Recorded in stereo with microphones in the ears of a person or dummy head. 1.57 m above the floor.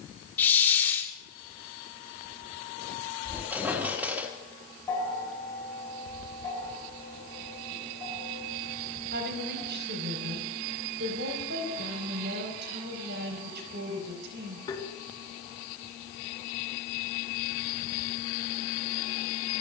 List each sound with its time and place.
0.4 s a hiss: 10° left (ahead or behind), 3.5 m
3.2 s a squeak: 10° right (ahead or behind), 4.5 m
4.9 s a bell: 15° left (ahead or behind), 7.5 m
9.1 s a woman speaking: 65° right (ahead or behind), 5 m
14.7 s tapping: 25° left (ahead or behind), 3.5 m